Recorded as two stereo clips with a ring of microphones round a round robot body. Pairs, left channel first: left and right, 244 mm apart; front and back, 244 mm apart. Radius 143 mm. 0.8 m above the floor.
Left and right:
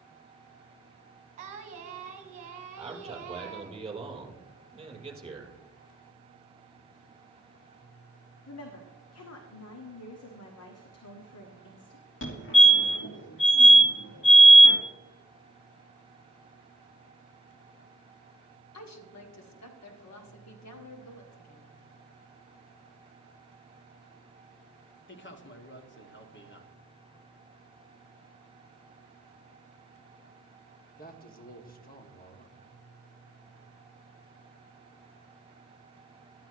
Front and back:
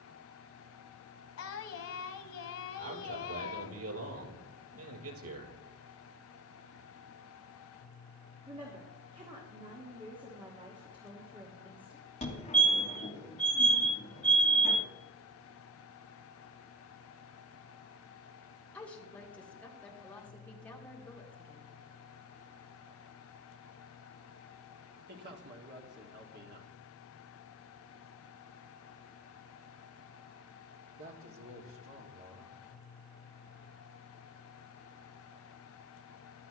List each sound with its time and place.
1.4 s singing: 25° right, 1.2 m
2.8 s a man speaking: 155° right, 3.5 m
8.5 s a woman speaking: 110° left, 1.6 m
12.2 s a fire alarm: 60° left, 2.5 m
18.7 s a woman speaking: 85° left, 2 m
25.1 s a man speaking: 130° left, 1.8 m
31.0 s a man speaking: 145° left, 2 m